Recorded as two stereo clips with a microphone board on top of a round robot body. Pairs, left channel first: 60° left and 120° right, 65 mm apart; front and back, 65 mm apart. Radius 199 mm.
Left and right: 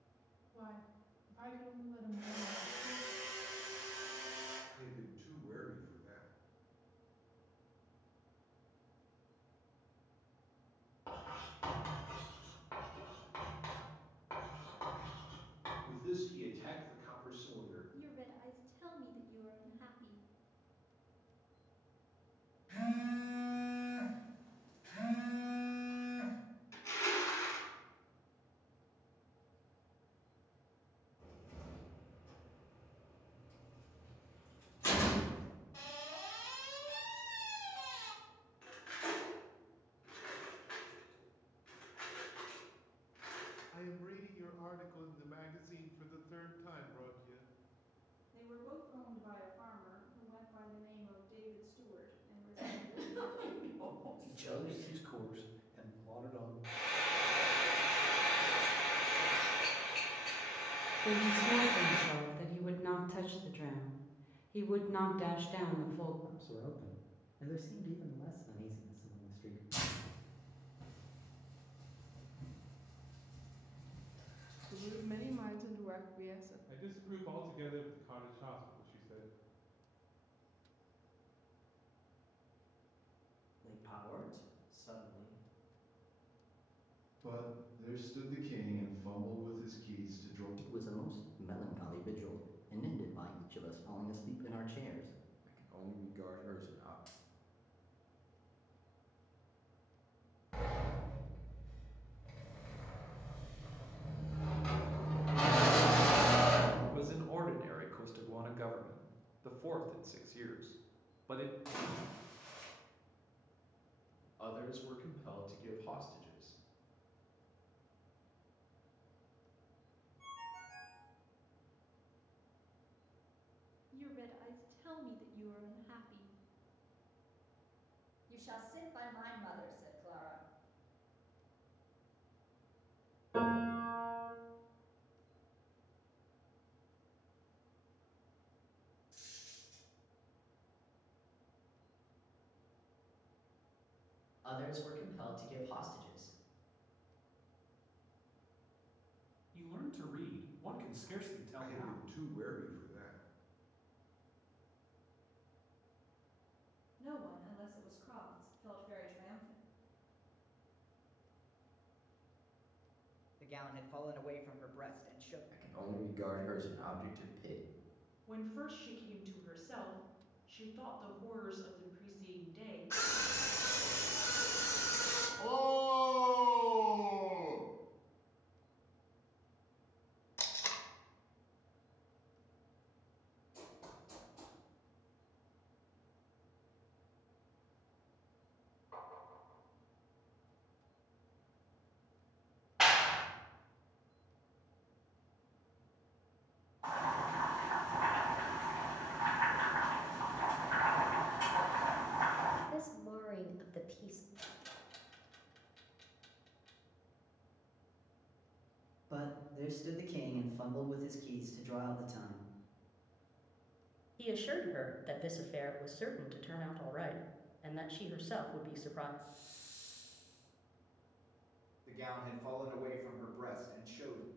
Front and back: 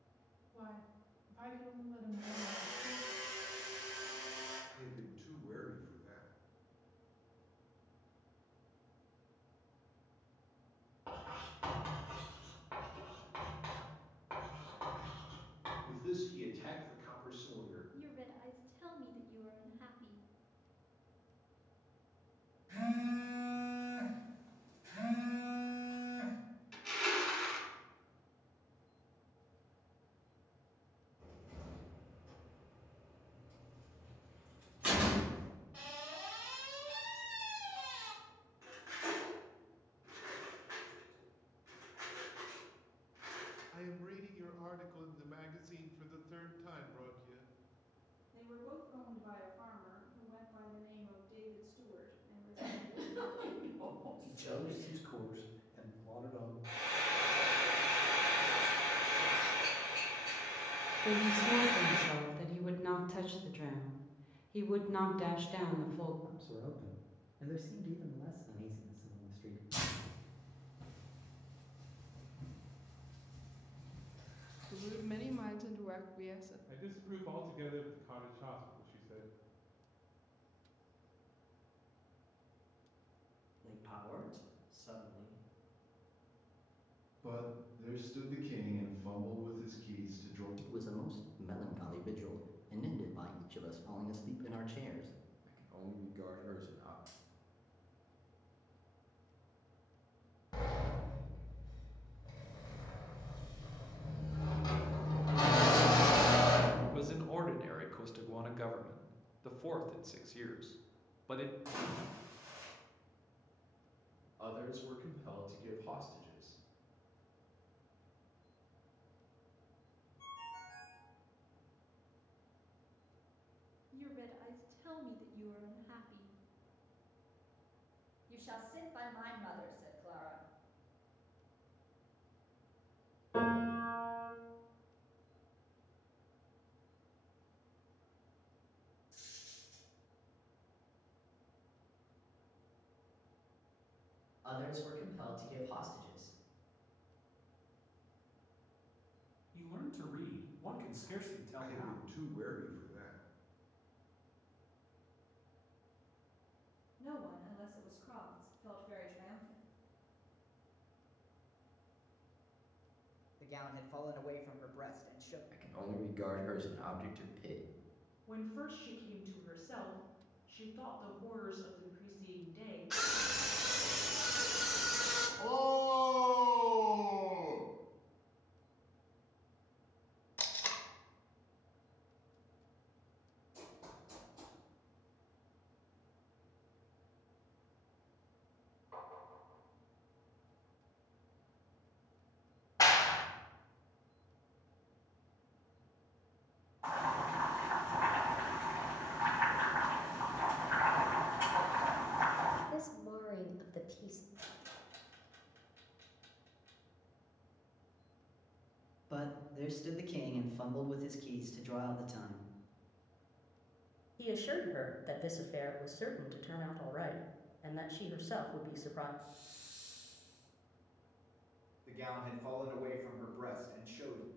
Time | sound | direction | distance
0.5 | a woman speaking | 115° right | 1.7 m
2.1 | a blender | 170° left | 0.6 m
4.7 | a man speaking | 95° right | 1.8 m
11.1 | writing | 115° left | 0.8 m
15.8 | a man speaking | 85° right | 1.7 m
17.9 | a woman speaking | 130° right | 1.0 m
22.7 | a phone buzzing | 135° left | 1.0 m
26.7 | crushing | 90° left | 1.3 m
31.2 | a cupboard door | 120° left | 1.7 m
34.8 | a door slam | 110° left | 1.2 m
38.6 | cutlery clinking | 135° left | 0.9 m
43.7 | a man speaking | 100° left | 0.8 m
48.3 | a woman speaking | 155° right | 1.2 m
52.6 | a giggle | 170° right | 0.8 m
54.2 | a man speaking | 45° right | 1.1 m
56.6 | frying | 150° left | 0.5 m
61.0 | a woman speaking | 50° left | 0.8 m
66.2 | a man speaking | 110° left | 0.7 m
69.7 | tearing paper | 5° left | 0.8 m
74.7 | a woman speaking | 85° right | 0.6 m
76.7 | a man speaking | 135° right | 0.6 m
83.6 | a man speaking | 105° left | 1.4 m
87.2 | a man speaking | 125° right | 1.2 m
90.6 | a man speaking | 70° left | 0.7 m
95.5 | a man speaking | 155° right | 0.5 m
97.1 | a dropped coin | 140° left | 1.2 m
100.5 | a sliding door | 20° right | 0.6 m
106.8 | a man speaking | 80° right | 0.7 m
111.7 | a splash | 140° left | 1.6 m
114.4 | a man speaking | 135° left | 1.0 m
120.2 | a ringtone | 35° right | 0.6 m
123.9 | a woman speaking | 160° right | 0.9 m
128.3 | a woman speaking | 130° right | 1.0 m
133.3 | a piano | 65° right | 1.5 m
139.1 | a dropped coin | 50° right | 1.7 m
144.4 | a man speaking | 140° left | 1.8 m
149.5 | a man speaking | 50° right | 1.2 m
151.6 | a man speaking | 155° right | 0.9 m
157.0 | a woman speaking | 40° right | 1.4 m
163.4 | a man speaking | 5° right | 0.6 m
165.5 | a man speaking | 100° right | 0.8 m
168.3 | a woman speaking | 30° right | 1.1 m
172.9 | a scream | 95° left | 1.1 m
175.4 | a shout | straight ahead | 0.8 m
180.4 | tape being pulled | 40° left | 0.7 m
183.5 | running footsteps | 120° left | 1.3 m
188.9 | tapping | 120° left | 1.6 m
192.8 | a clap | 40° right | 0.5 m
196.8 | boiling | 125° right | 1.7 m
202.7 | a woman speaking | 15° right | 0.6 m
204.3 | a rattle | 145° left | 0.9 m
209.1 | a man speaking | 85° right | 1.0 m
214.2 | a woman speaking | 10° right | 0.8 m
219.2 | a hiss | 105° left | 1.3 m
221.9 | a man speaking | 130° right | 1.5 m